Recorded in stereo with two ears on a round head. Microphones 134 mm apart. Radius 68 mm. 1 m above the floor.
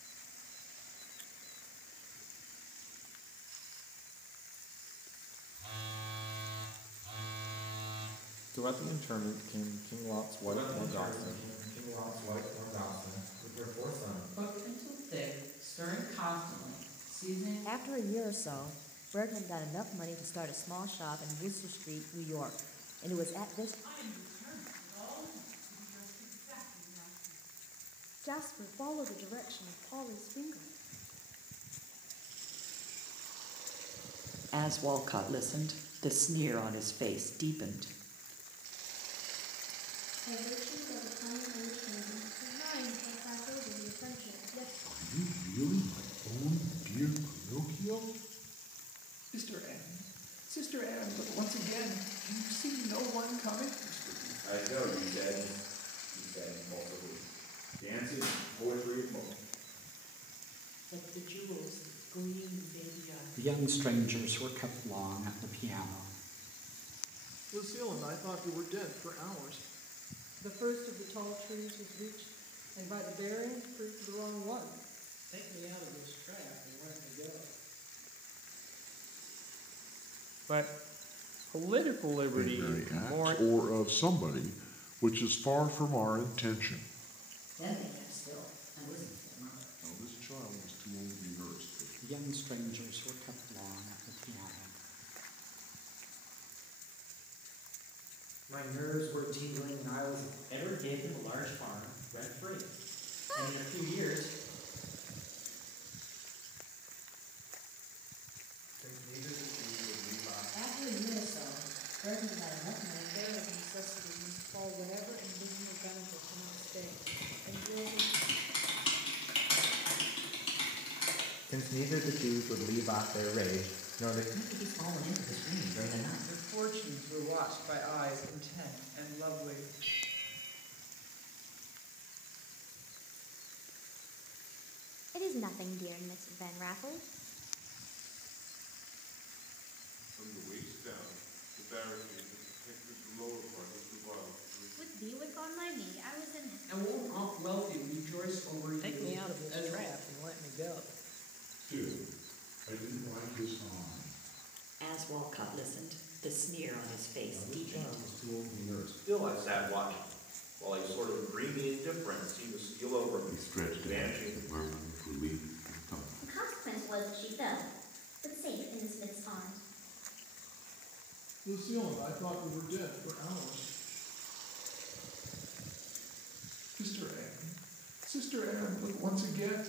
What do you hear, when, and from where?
5.5 s a phone buzzing: 35° right (ahead or behind), 1.3 m
8.5 s a man speaking: 25° left (ahead or behind), 0.6 m
10.4 s a man speaking: 40° right (ahead or behind), 3.5 m
14.4 s a woman speaking: 10° right (ahead or behind), 4.5 m
17.6 s a woman speaking: 15° left (ahead or behind), 0.7 m
23.8 s a woman speaking: 10° right (ahead or behind), 5 m
28.2 s a woman speaking: 25° left (ahead or behind), 0.7 m
34.5 s a woman speaking: 25° right (ahead or behind), 0.6 m
40.2 s a woman speaking: 70° left (ahead or behind), 4.5 m
42.4 s a woman speaking: 80° left, 1.1 m
44.9 s a man speaking: 20° left (ahead or behind), 1.0 m
49.3 s a man speaking: 55° left (ahead or behind), 1.4 m
54.4 s a man speaking: 35° left (ahead or behind), 4 m
58.2 s a clap: 20° left (ahead or behind), 4.5 m
60.9 s a woman speaking: 75° left (ahead or behind), 2 m
63.4 s a man speaking: 15° right (ahead or behind), 1.3 m
67.5 s a woman speaking: centre (ahead or behind), 0.8 m
70.4 s a woman speaking: 30° right (ahead or behind), 1.5 m
75.3 s a man speaking: 35° right (ahead or behind), 1.8 m
80.5 s a man speaking: 35° right (ahead or behind), 0.5 m
82.4 s a man speaking: 10° left (ahead or behind), 0.6 m
87.6 s a woman speaking: 20° left (ahead or behind), 4 m
89.8 s a man speaking: 5° left (ahead or behind), 1.4 m
92.0 s a man speaking: 30° right (ahead or behind), 0.9 m
98.5 s a man speaking: 70° left (ahead or behind), 2.5 m
100.5 s a man speaking: 45° left (ahead or behind), 3.5 m
103.3 s a squeak: centre (ahead or behind), 0.5 m
108.8 s a man speaking: 30° left (ahead or behind), 3.5 m
110.5 s a woman speaking: 5° right (ahead or behind), 4.5 m
113.1 s a woman speaking: 70° right (ahead or behind), 1.4 m
117.1 s writing: 40° left (ahead or behind), 2.5 m
121.5 s a man speaking: 30° left (ahead or behind), 0.8 m
124.3 s a man speaking: 45° left (ahead or behind), 2 m
126.3 s a woman speaking: 75° right (ahead or behind), 1.5 m
129.8 s a bell: 35° right (ahead or behind), 3 m
135.1 s a woman speaking: 20° left (ahead or behind), 0.5 m
140.2 s a man speaking: 15° right (ahead or behind), 5 m
144.8 s a woman speaking: 5° right (ahead or behind), 1.2 m
146.7 s a woman speaking: 80° left, 4 m
148.8 s a man speaking: 5° left (ahead or behind), 0.9 m
151.6 s a man speaking: 50° right (ahead or behind), 4 m
154.8 s a woman speaking: 55° right (ahead or behind), 1.3 m
157.3 s a man speaking: 40° left (ahead or behind), 3.5 m
159.1 s a man speaking: 10° right (ahead or behind), 3 m
163.3 s a man speaking: 20° left (ahead or behind), 1.4 m
166.2 s a woman speaking: 70° left (ahead or behind), 5 m
171.4 s a woman speaking: 45° left (ahead or behind), 1.2 m
176.8 s a man speaking: 40° right (ahead or behind), 1.5 m